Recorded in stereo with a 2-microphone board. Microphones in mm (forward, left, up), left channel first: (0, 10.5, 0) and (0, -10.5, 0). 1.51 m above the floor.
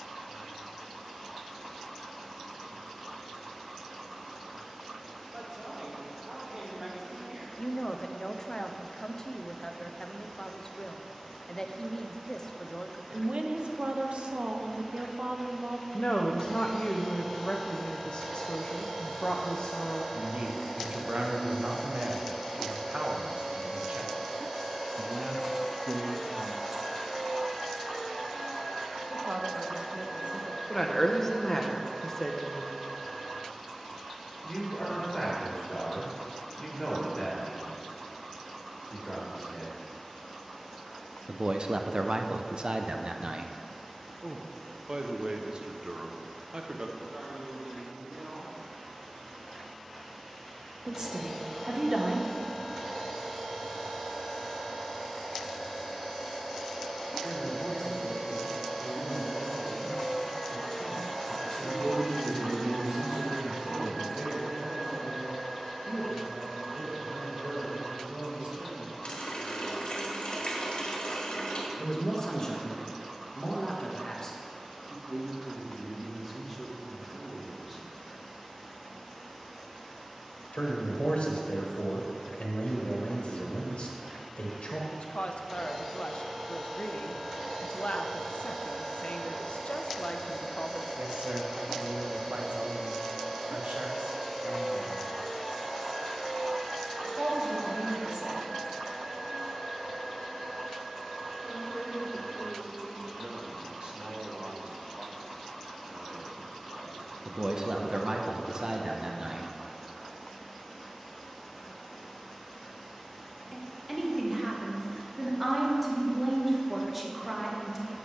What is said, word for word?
You know that no trial can come to you without your heavenly Father's will, and that He means this for your good. And when his brother saw that their father loved him... No, it is not you who have directly made this exposure and brought this sorrow. Indeed, Mister Browner does not demand you have powerless to be in check. The last day comes. The father opens me and said, "What on earth is the matter?" he said to me. "You are the father's daughter. You know what that means." He dropped his head. The boys slept with their rifles beside them that night. Oh, by the way, Mister Durham, I forgot to... But stay, have you dined? There was more sunshine then, more laughter perhaps. It went to the realization of goals. Turning the horses, therefore, and laying the reins to the limbs, they chalked. Which caused Clara to blush at the first reading, and to laugh at the second, saying that it was just like him to call her... "Yes, sir, I believe," replied Sullivan. "But sharks can bend." "The fault is with you," they said. "I'm afraid of the poison." "None but small wads of cotton. Neither powder." The boys slept with their rifles beside them that night. "If anything happens, then I am to be blamed for it," she cried, and took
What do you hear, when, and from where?
5.3 s a man speaking: 35° right (ahead or behind), 2.0 m
7.6 s a woman speaking: 30° left (ahead or behind), 0.6 m
13.1 s a woman speaking: 60° right (ahead or behind), 1.0 m
15.9 s a woman speaking: 60° left (ahead or behind), 0.6 m
20.1 s a man speaking: 65° right (ahead or behind), 1.2 m
25.0 s a man speaking: 25° right (ahead or behind), 0.6 m
29.1 s a woman speaking: 70° right (ahead or behind), 1.1 m
30.7 s a woman speaking: 20° left (ahead or behind), 0.9 m
34.4 s a man speaking: 15° left (ahead or behind), 2 m
41.3 s a man speaking: 45° right (ahead or behind), 0.5 m
44.2 s a man speaking: 35° right (ahead or behind), 0.9 m
47.0 s a man speaking: 65° right (ahead or behind), 3 m
50.9 s a woman speaking: 35° right (ahead or behind), 1.4 m
57.2 s a man speaking: 30° left (ahead or behind), 3.5 m
61.6 s a man speaking: 40° right (ahead or behind), 1.7 m
64.1 s a man speaking: 85° right, 3 m
69.0 s a running tap: 60° left (ahead or behind), 1.8 m
71.8 s a man speaking: 30° left (ahead or behind), 1.7 m
74.9 s a man speaking: 10° right (ahead or behind), 1.8 m
80.5 s a man speaking: 85° left, 1.4 m
84.9 s a woman speaking: 70° left (ahead or behind), 0.8 m
91.0 s a man speaking: 80° right, 1.2 m
97.0 s a woman speaking: 50° right (ahead or behind), 2 m
101.4 s a woman speaking: 45° right (ahead or behind), 1.8 m
103.2 s a man speaking: 60° right (ahead or behind), 1.9 m
107.2 s a man speaking: 35° right (ahead or behind), 0.8 m
113.5 s a woman speaking: 10° right (ahead or behind), 1.8 m